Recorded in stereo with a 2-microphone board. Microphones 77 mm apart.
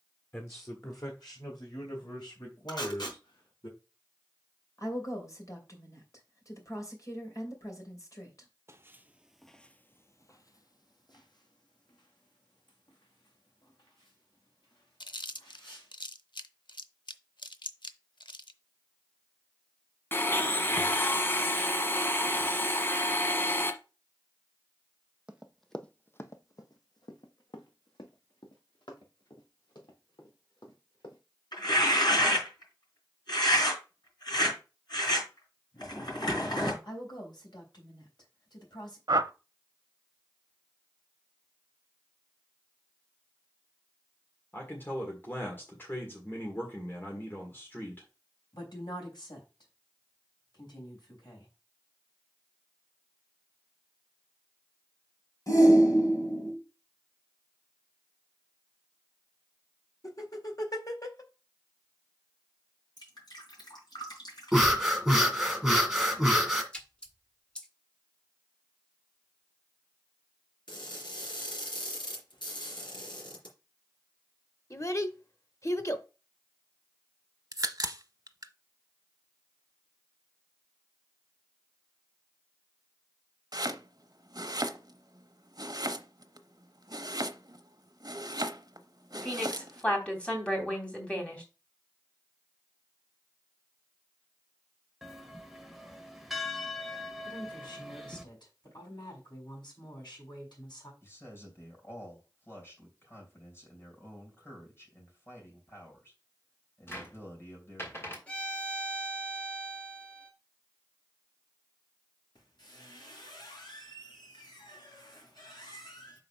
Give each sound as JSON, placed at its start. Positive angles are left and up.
{"t": 0.3, "sound": "a man speaking", "side_deg": 35, "distance_m": 1.1}
{"t": 2.7, "sound": "tape being pulled", "side_deg": 70, "distance_m": 4.0}
{"t": 4.8, "sound": "a woman speaking", "side_deg": 45, "distance_m": 2.5}
{"t": 8.7, "sound": "footsteps", "side_deg": -40, "distance_m": 0.7}
{"t": 15.0, "sound": "chewing", "side_deg": 80, "distance_m": 0.6}
{"t": 20.1, "sound": "a blender", "side_deg": 30, "distance_m": 1.1}
{"t": 25.3, "sound": "running footsteps", "side_deg": -15, "distance_m": 0.9}
{"t": 31.5, "sound": "tearing paper", "side_deg": 70, "distance_m": 4.0}
{"t": 36.8, "sound": "a woman speaking", "side_deg": 70, "distance_m": 3.5}
{"t": 39.1, "sound": "a whoosh", "side_deg": -65, "distance_m": 0.5}
{"t": 44.5, "sound": "a man speaking", "side_deg": 30, "distance_m": 1.7}
{"t": 48.5, "sound": "a woman speaking", "side_deg": 70, "distance_m": 3.5}
{"t": 55.5, "sound": "a shout", "side_deg": 45, "distance_m": 3.0}
{"t": 60.0, "sound": "laughter", "side_deg": 55, "distance_m": 1.6}
{"t": 63.0, "sound": "dripping", "side_deg": 70, "distance_m": 3.0}
{"t": 64.5, "sound": "breathing", "side_deg": -5, "distance_m": 1.8}
{"t": 66.7, "sound": "a splash", "side_deg": 15, "distance_m": 1.1}
{"t": 70.7, "sound": "crushing", "side_deg": 90, "distance_m": 3.5}
{"t": 74.7, "sound": "a child speaking", "side_deg": 40, "distance_m": 0.9}
{"t": 77.5, "sound": "a crack", "side_deg": -55, "distance_m": 0.6}
{"t": 83.5, "sound": "chopping", "side_deg": -60, "distance_m": 0.7}
{"t": 89.1, "sound": "a woman speaking", "side_deg": 15, "distance_m": 2.5}
{"t": 95.0, "sound": "a bell", "side_deg": -5, "distance_m": 1.0}
{"t": 97.2, "sound": "a woman speaking", "side_deg": 75, "distance_m": 4.5}
{"t": 101.0, "sound": "a man speaking", "side_deg": 35, "distance_m": 3.0}
{"t": 106.9, "sound": "a cupboard door", "side_deg": 35, "distance_m": 3.0}
{"t": 108.3, "sound": "a violin", "side_deg": 15, "distance_m": 2.0}
{"t": 112.3, "sound": "a squeak", "side_deg": 75, "distance_m": 3.5}